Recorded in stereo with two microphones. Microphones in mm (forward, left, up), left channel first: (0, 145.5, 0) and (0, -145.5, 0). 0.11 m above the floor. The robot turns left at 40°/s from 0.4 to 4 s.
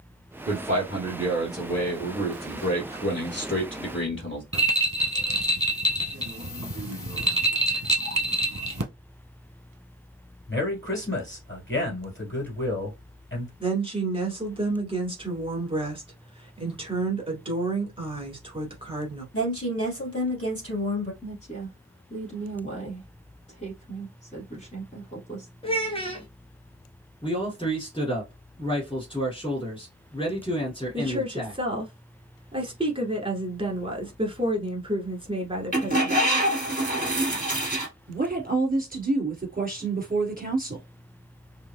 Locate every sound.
0.5 s a man speaking: 135° right, 1.5 m; by 4.4 s 85° left, 1.5 m
4.5 s a rattle: 60° right (ahead or behind), 1.4 m
10.5 s a man speaking: 45° left (ahead or behind), 2.0 m
13.6 s a woman speaking: 20° right (ahead or behind), 1.5 m
19.3 s a woman speaking: 50° left (ahead or behind), 2 m
21.2 s a woman speaking: 25° left (ahead or behind), 1.4 m
25.6 s a child speaking: 20° left (ahead or behind), 0.7 m
27.2 s a man speaking: 20° left (ahead or behind), 1.3 m
30.9 s a woman speaking: 20° right (ahead or behind), 1.1 m
35.7 s a bird: 30° right (ahead or behind), 1.8 m
38.1 s a woman speaking: 30° right (ahead or behind), 1.7 m